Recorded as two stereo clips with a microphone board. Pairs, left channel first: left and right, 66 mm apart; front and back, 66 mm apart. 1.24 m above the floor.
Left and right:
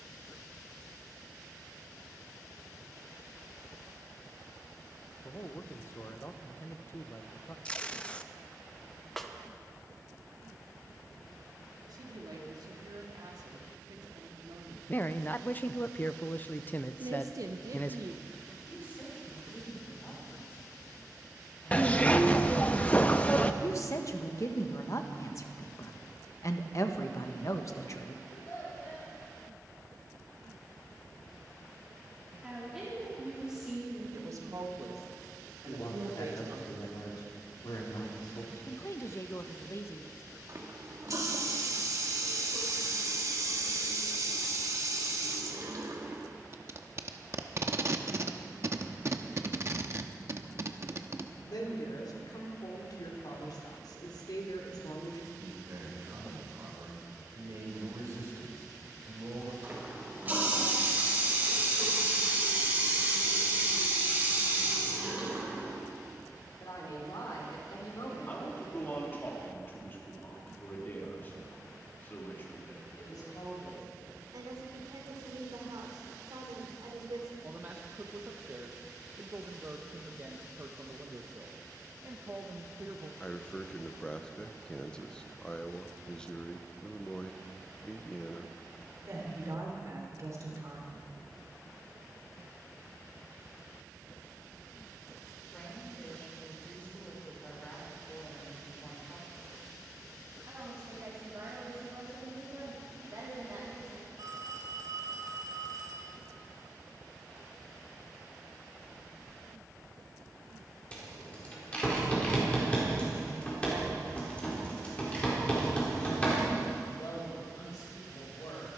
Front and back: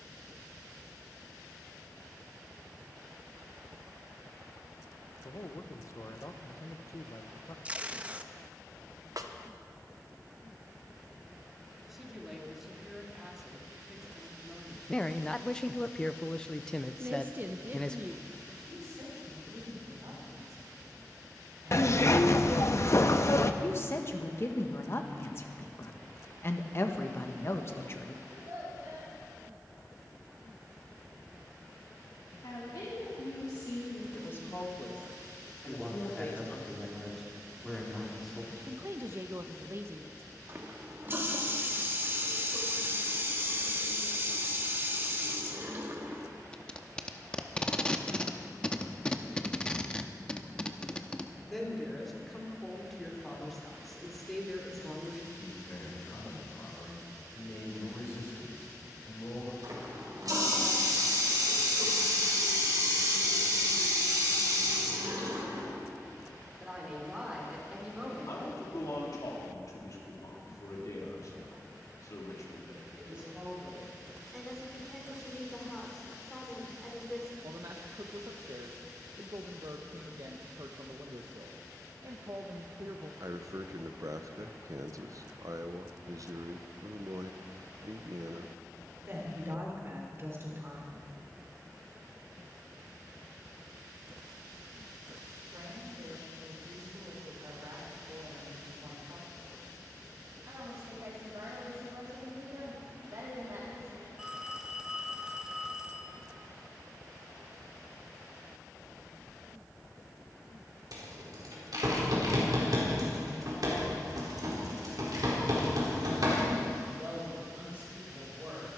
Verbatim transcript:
저거 어디 있어? 나 방송에 뒤에 말이야. Mary, not wishing to appear foolishly timid, said in his... You said you would give me your love, answered Pilgrim. And everybody knows the truth. Have any of you seen Nicholas Hogwarts? And walked with that perfectly like ours, wearing Michael's hope. He claimed to J. York as laziness. Then, dearest, come home to your father's house and stay there as long as you can. There come, Father. Nay, no resistance. More. But I may die at any moment. I want to go on talking to Mister Monk for a day or so. Sir Richard there. It is Hogwarts. And as we pretended to leave the house, Father, I was whispering. While the master cook was upstairs, the golden bird came again to perch on the windowsill and called in his clear voice. I refer to Nebraska, Kansas, Iowa, Missouri, Illinois, Indiana. Then he dived back just in time. Trained fish may do solicit direct oiling upon customers. I almost think I'd say garlic is more something different. Better than that insect. Well, you unspeakable word.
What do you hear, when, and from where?
5.2 s a man speaking: 40° left, 0.9 m
7.7 s tape being pulled: 140° left, 0.5 m
9.2 s a snare drum: 175° left, 1.0 m
11.8 s a woman speaking: 90° right, 2.5 m
14.9 s a man speaking: 70° left, 0.6 m
17.0 s a woman speaking: 115° right, 0.9 m
18.7 s a woman speaking: 150° left, 6 m
21.7 s a zipper: 25° left, 0.7 m
23.6 s a woman speaking: 50° left, 1.3 m
28.2 s a child speaking: 135° left, 4 m
32.4 s a woman speaking: 10° right, 3 m
34.1 s a woman speaking: 55° right, 2.0 m
35.6 s a man speaking: 90° left, 3.5 m
38.6 s a woman speaking: 135° left, 0.9 m
40.5 s a running tap: 120° right, 1.8 m
46.5 s tape being pulled: 70° right, 0.8 m
51.5 s a woman speaking: 90° left, 3 m
55.4 s a man speaking: 50° right, 5.5 m
59.6 s a running tap: 150° right, 4.5 m
66.6 s a woman speaking: 105° left, 4 m
68.3 s a man speaking: 30° left, 3 m
73.0 s a woman speaking: 110° left, 7.5 m
74.3 s a woman speaking: 85° right, 3.5 m
77.4 s a man speaking: 145° right, 1.1 m
83.2 s a man speaking: 165° left, 0.9 m
89.1 s a woman speaking: 130° right, 3.5 m
95.5 s a woman speaking: 160° left, 5 m
100.4 s a woman speaking: 140° right, 3 m
104.2 s a phone ringing: 100° right, 1.7 m
110.9 s a rattle: 160° left, 4.5 m
116.9 s a man speaking: 120° left, 4.5 m